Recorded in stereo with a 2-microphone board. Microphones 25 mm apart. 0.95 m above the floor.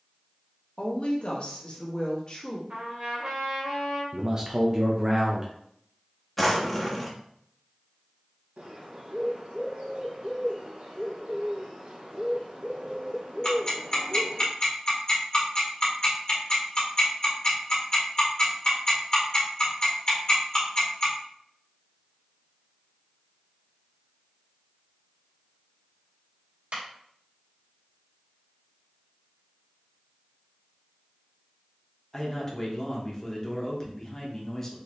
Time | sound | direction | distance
0.8 | a woman speaking | 60° left (ahead or behind) | 1.3 m
2.7 | a trumpet | 65° right (ahead or behind) | 1.8 m
4.1 | a man speaking | 25° right (ahead or behind) | 0.6 m
6.4 | a drawer | centre (ahead or behind) | 0.8 m
8.6 | a bird | 75° right (ahead or behind) | 2.0 m
13.4 | ticking | 35° left (ahead or behind) | 1.8 m
26.7 | a clap | 80° right | 2 m
32.1 | a man speaking | 20° left (ahead or behind) | 1.1 m